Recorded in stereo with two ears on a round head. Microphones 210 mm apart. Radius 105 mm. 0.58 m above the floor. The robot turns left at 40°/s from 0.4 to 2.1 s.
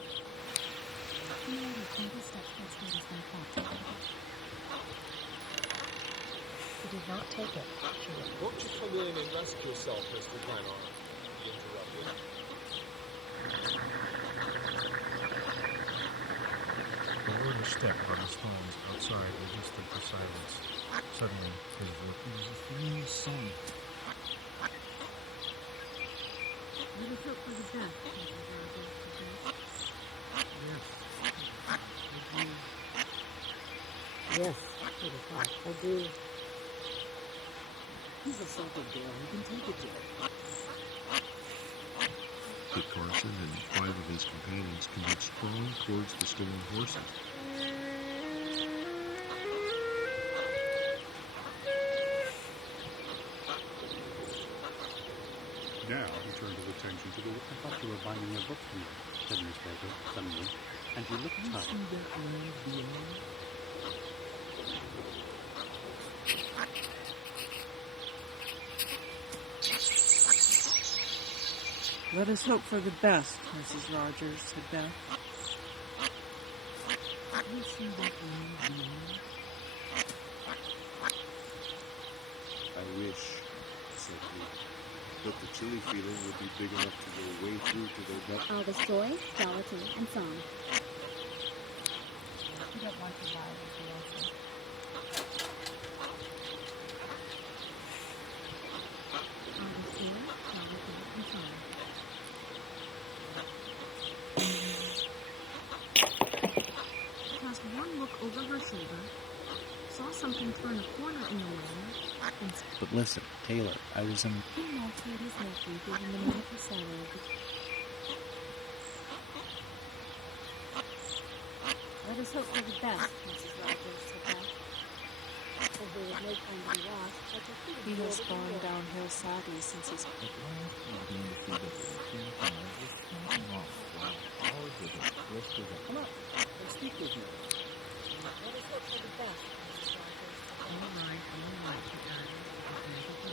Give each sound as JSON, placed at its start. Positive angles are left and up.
{"t": 1.4, "sound": "a woman speaking", "side_deg": 0}
{"t": 3.6, "sound": "a cupboard door", "side_deg": -20}
{"t": 5.4, "sound": "a dropped coin", "side_deg": -45}
{"t": 6.8, "sound": "a woman speaking", "side_deg": -5}
{"t": 8.4, "sound": "a man speaking", "side_deg": -25}
{"t": 13.3, "sound": "boiling", "side_deg": -45}
{"t": 17.3, "sound": "a man speaking", "side_deg": -70}
{"t": 22.2, "sound": "a man speaking", "side_deg": -25}
{"t": 26.9, "sound": "a woman speaking", "side_deg": 40}
{"t": 30.5, "sound": "a woman speaking", "side_deg": -65}
{"t": 34.3, "sound": "a woman speaking", "side_deg": 10}
{"t": 38.2, "sound": "a man speaking", "side_deg": 25}
{"t": 42.8, "sound": "a man speaking", "side_deg": 40}
{"t": 47.3, "sound": "a flute", "side_deg": 0}
{"t": 55.8, "sound": "a man speaking", "side_deg": -45}
{"t": 57.5, "sound": "a man speaking", "side_deg": 5}
{"t": 61.4, "sound": "a man speaking", "side_deg": -60}
{"t": 66.2, "sound": "writing", "side_deg": 40}
{"t": 69.6, "sound": "a bird", "side_deg": -45}
{"t": 72.1, "sound": "a woman speaking", "side_deg": -35}
{"t": 77.5, "sound": "a man speaking", "side_deg": 55}
{"t": 82.8, "sound": "a man speaking", "side_deg": 30}
{"t": 88.5, "sound": "a woman speaking", "side_deg": -40}
{"t": 92.7, "sound": "a woman speaking", "side_deg": 20}
{"t": 95.1, "sound": "a rattle", "side_deg": 0}
{"t": 99.6, "sound": "a woman speaking", "side_deg": -85}
{"t": 104.4, "sound": "a snare drum", "side_deg": -30}
{"t": 106.0, "sound": "breaking glass", "side_deg": 5}
{"t": 107.3, "sound": "a woman speaking", "side_deg": 15}
{"t": 112.8, "sound": "a man speaking", "side_deg": 30}
{"t": 114.5, "sound": "a woman speaking", "side_deg": -25}
{"t": 116.2, "sound": "a whoosh", "side_deg": -20}
{"t": 122.0, "sound": "a woman speaking", "side_deg": 25}
{"t": 125.8, "sound": "a woman speaking", "side_deg": -25}
{"t": 127.8, "sound": "a woman speaking", "side_deg": 30}
{"t": 130.2, "sound": "a man speaking", "side_deg": 10}
{"t": 135.9, "sound": "a man speaking", "side_deg": -35}
{"t": 138.4, "sound": "a woman speaking", "side_deg": -25}
{"t": 140.7, "sound": "a woman speaking", "side_deg": 65}